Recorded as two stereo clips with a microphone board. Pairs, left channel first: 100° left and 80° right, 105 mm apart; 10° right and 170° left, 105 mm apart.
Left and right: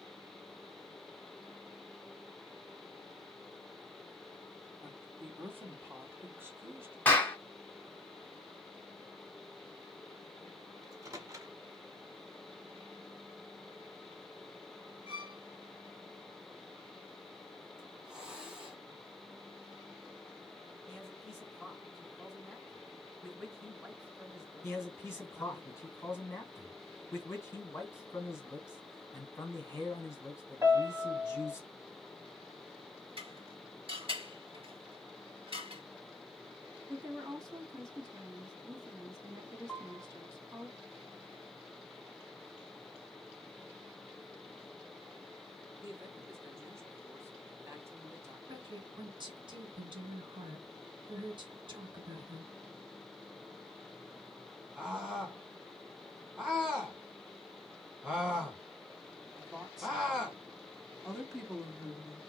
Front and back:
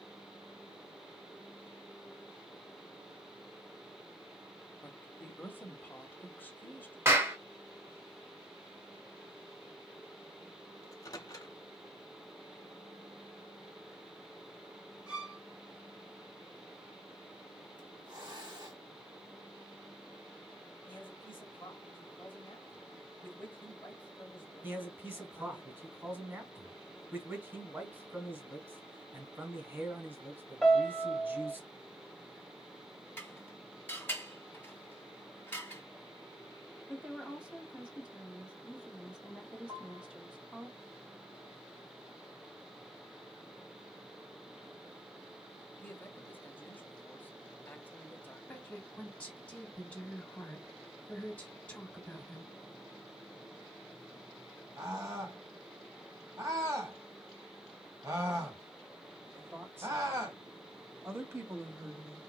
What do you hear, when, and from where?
4.8 s a woman speaking: 50° right, 1.2 m
7.0 s a clap: 150° left, 1.4 m
10.8 s a microwave: 40° right, 1.0 m
15.1 s a violin: 110° right, 1.7 m
17.8 s a hiss: 155° right, 1.6 m
20.9 s a man speaking: 15° left, 1.5 m
24.6 s a man speaking: 125° left, 1.6 m
30.6 s a piano: 95° right, 1.3 m
33.2 s dishes clattering: 80° right, 2 m
36.9 s a woman speaking: 115° right, 2.0 m
39.7 s a piano: 175° left, 1.0 m
45.8 s a man speaking: 60° right, 1.4 m
48.5 s a woman speaking: 85° right, 2.5 m
54.8 s a scream: 155° right, 2.0 m
59.4 s a woman speaking: 160° right, 1.3 m